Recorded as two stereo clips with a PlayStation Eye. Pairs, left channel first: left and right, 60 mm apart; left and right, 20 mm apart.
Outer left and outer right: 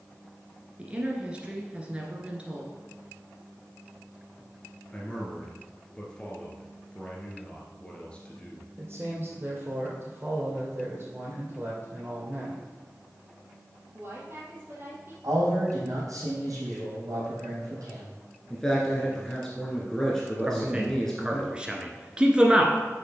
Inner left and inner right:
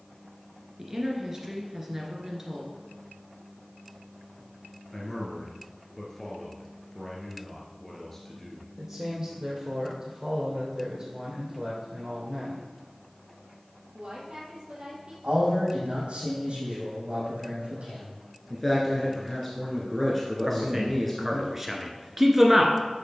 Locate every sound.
0.8 s a woman speaking: 20° right (ahead or behind), 1.8 m
4.9 s a man speaking: 15° left (ahead or behind), 1.8 m
8.8 s a man speaking: 35° right (ahead or behind), 2.5 m
13.9 s a woman speaking: 40° right (ahead or behind), 3.5 m
15.2 s a man speaking: 70° right (ahead or behind), 5 m
18.5 s a man speaking: 10° left (ahead or behind), 1.7 m
20.5 s a man speaking: 15° right (ahead or behind), 1.4 m